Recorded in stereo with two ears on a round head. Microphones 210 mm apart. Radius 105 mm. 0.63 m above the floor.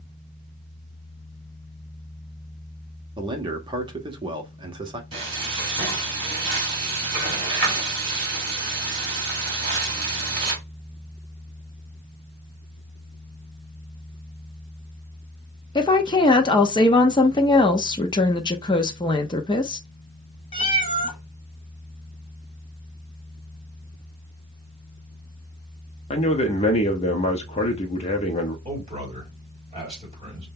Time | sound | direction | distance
3.2 | a man speaking | 20° right (ahead or behind) | 1.0 m
5.1 | frying | 25° right (ahead or behind) | 2.5 m
15.8 | a woman speaking | 20° left (ahead or behind) | 0.5 m
20.5 | a cat meowing | 25° left (ahead or behind) | 1.5 m
26.1 | a man speaking | 25° left (ahead or behind) | 0.7 m
28.6 | a man speaking | 25° right (ahead or behind) | 4 m